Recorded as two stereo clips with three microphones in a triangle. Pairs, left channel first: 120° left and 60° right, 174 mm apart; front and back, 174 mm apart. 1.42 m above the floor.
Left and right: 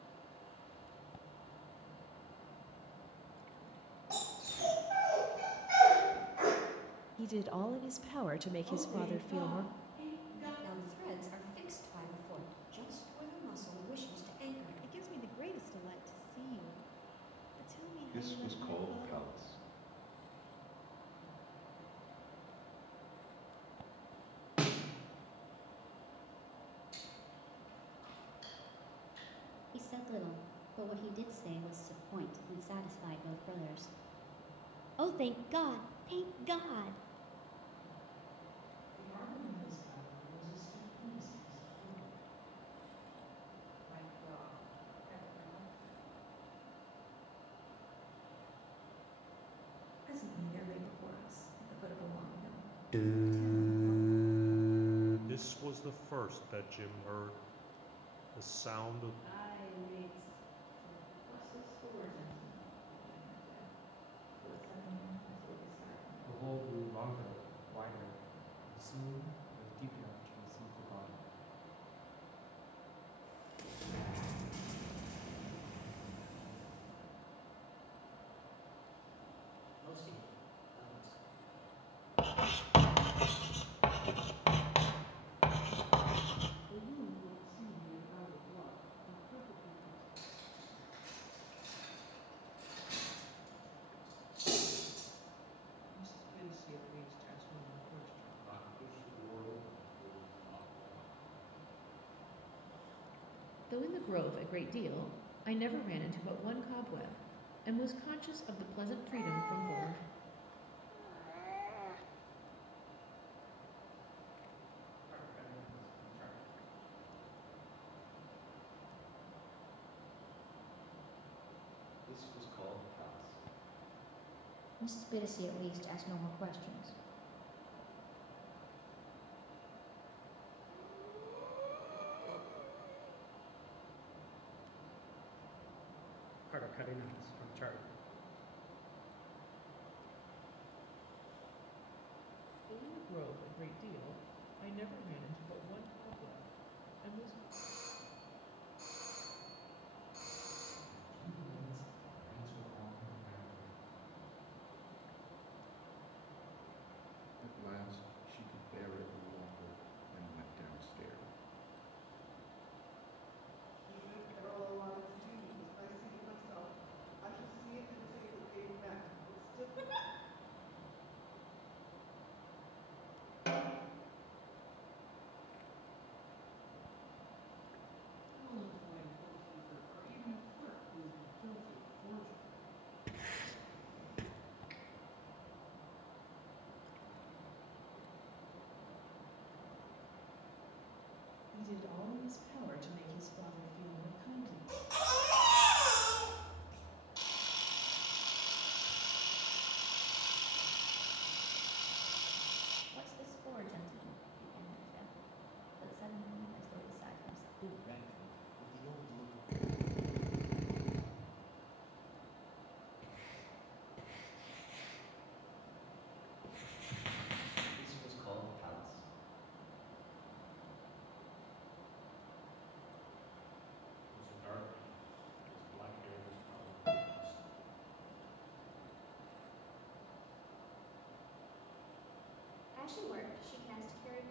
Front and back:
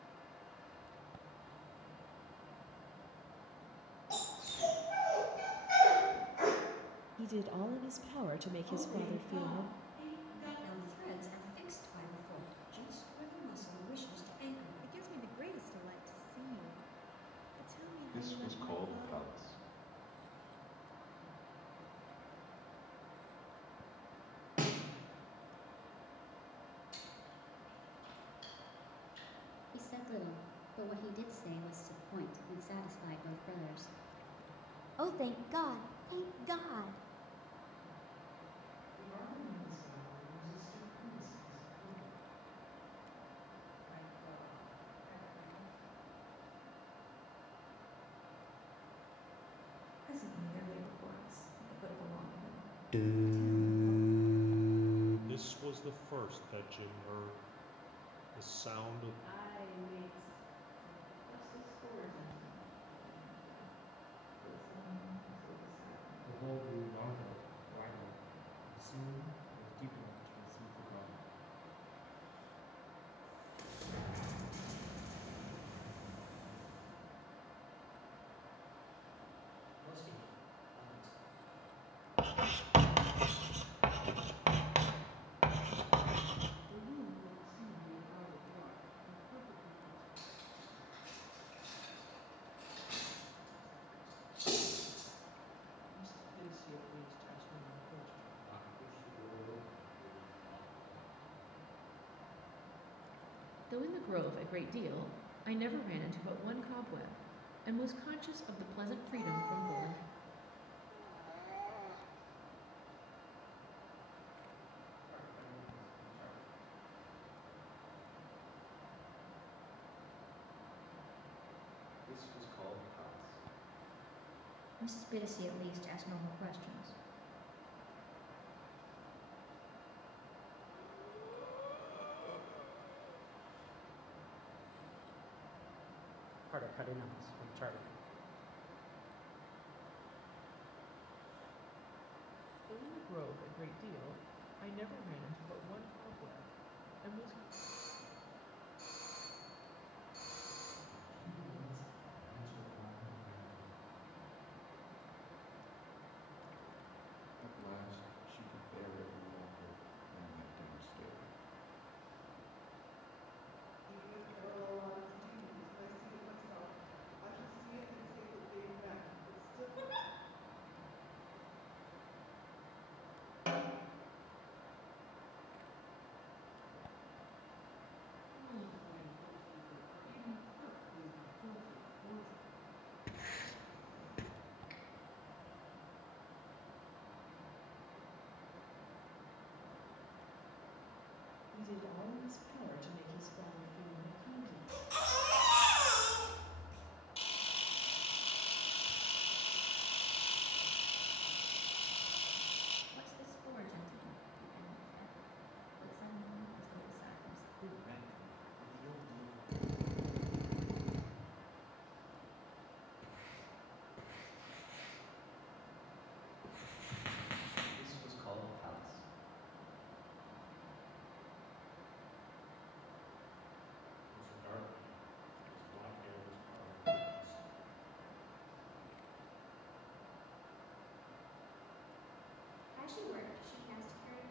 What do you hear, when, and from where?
4.1 s a dog barking: 40° right, 4 m; by 6.5 s 30° right, 5 m
7.2 s a woman speaking: 145° right, 0.5 m
8.7 s a woman speaking: 35° right, 3 m
10.6 s a woman speaking: 15° right, 2 m
14.8 s a woman speaking: 165° left, 0.7 m
18.1 s a man speaking: 70° right, 1.4 m
24.6 s a snare drum: 145° right, 1.1 m
26.9 s chewing: 40° right, 3.5 m
29.7 s a woman speaking: 15° right, 0.9 m
35.0 s a woman speaking: 110° right, 0.5 m
39.0 s a woman speaking: 105° right, 4.5 m
43.9 s a woman speaking: 25° right, 3 m
50.1 s a woman speaking: 75° right, 2 m
52.9 s singing: 45° left, 0.6 m
55.3 s a man speaking: 135° right, 0.6 m
59.2 s a woman speaking: 100° right, 1.8 m
61.2 s a woman speaking: 15° right, 3.5 m
66.3 s a man speaking: 10° right, 2 m
73.2 s an explosion: 160° left, 2 m
79.8 s a man speaking: 140° right, 4.5 m
82.2 s writing: 155° left, 0.5 m
86.7 s a woman speaking: straight behind, 1.2 m
90.2 s cutlery clinking: 80° right, 4 m
96.0 s a woman speaking: 60° right, 1.8 m
98.4 s a man speaking: 45° right, 3.5 m
103.7 s a woman speaking: 155° left, 0.8 m
109.0 s a cat meowing: 135° right, 0.7 m
115.1 s a man speaking: 60° right, 5 m
122.1 s a man speaking: 105° right, 3 m
124.8 s a woman speaking: 175° right, 1.3 m
130.7 s breathing: 40° right, 0.6 m
136.5 s a man speaking: 110° left, 0.9 m
142.7 s a woman speaking: 85° left, 0.7 m
147.5 s a doorbell: 30° right, 3 m
150.8 s a man speaking: 60° right, 5.5 m
157.4 s a man speaking: 50° right, 1.3 m
163.9 s a woman speaking: 130° right, 3 m
169.8 s a giggle: 40° right, 1.7 m
173.5 s a snare drum: 140° left, 1.5 m
178.3 s a woman speaking: 25° right, 5.5 m
183.1 s writing: 25° right, 0.6 m
184.7 s a finger snap: 35° right, 1.1 m
191.5 s a woman speaking: 40° right, 1.8 m
194.7 s a baby crying: 170° right, 3.5 m
197.2 s a camera shutter: 55° left, 0.7 m
202.9 s a woman speaking: 10° right, 1.8 m
207.6 s a man speaking: 170° right, 1.3 m
209.5 s a drill: 175° right, 0.8 m
213.0 s writing: 105° right, 2 m
217.8 s a man speaking: 110° right, 4 m
224.1 s a man speaking: 145° right, 3.5 m
226.9 s a piano: 170° right, 1.6 m
232.7 s a woman speaking: 150° right, 3.5 m